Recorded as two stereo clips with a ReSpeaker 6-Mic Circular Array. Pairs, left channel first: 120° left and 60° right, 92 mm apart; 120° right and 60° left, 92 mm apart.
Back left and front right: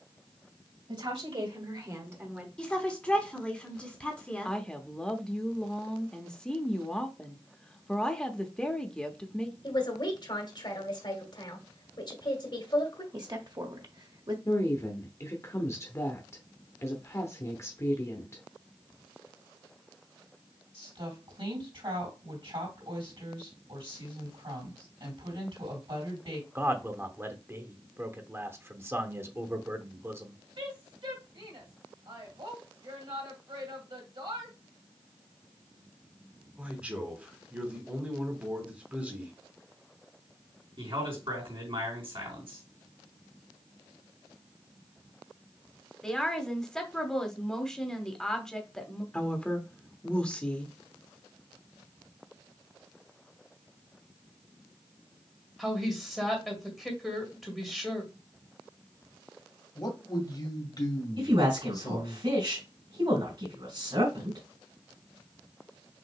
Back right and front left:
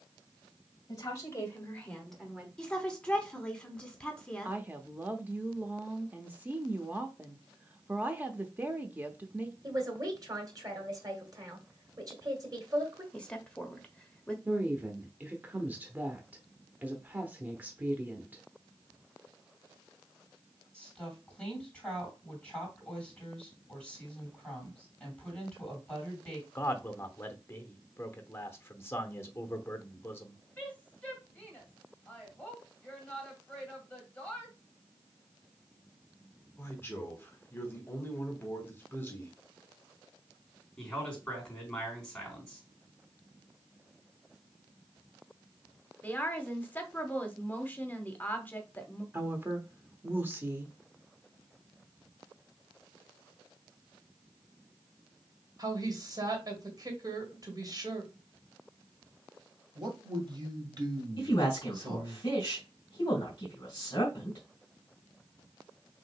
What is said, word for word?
Natasha gave him her hand and went, "He suffers dreadfully from dyspepsia." "I have loved you long and seen you often, for I have the fairy gift of making..." He was a week trying to tread on this fatal tail, which appeared to be full of quick. He stepped forward with, "Or even, if it comes to that, as a passing expedient." Stuff cleaned trout with chopped oysters or seasoned crumbs, and put into a buttered bake. "God will not let it be," broke at last from Sonia's overburdened bosom. "Mister Penis, I hope you're not afraid of the dark." "By Jove, you're the only one aboard that's busy." He held his breath in admiring silence. "They are as inseparable as motion and the object that mo-" "However, we'll see." How he sat at the kicker, to be sure. "What would you do?" "If you ask him for a fish, he will not give you a serpent."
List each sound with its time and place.
0.9 s a woman speaking: 70° right, 2.5 m; by 2.5 s 10° left, 1.2 m
2.6 s a woman speaking: 175° left, 1.3 m
4.5 s a woman speaking: 50° left, 0.7 m
9.6 s a man speaking: 95° left, 1.8 m
13.1 s a woman speaking: 45° right, 1.2 m
14.4 s a woman speaking: 110° left, 0.8 m
20.7 s a woman speaking: 45° right, 3.5 m
26.6 s a man speaking: 90° right, 0.8 m
30.6 s a woman speaking: 50° right, 2 m
36.6 s a man speaking: 110° right, 1.5 m
40.8 s a man speaking: 40° right, 3.5 m
46.0 s a woman speaking: 165° right, 1.0 m
49.1 s a woman speaking: 55° left, 1.0 m
55.6 s a woman speaking: 30° left, 2 m
59.8 s a man speaking: 80° left, 2.0 m
61.2 s a man speaking: 75° right, 2.5 m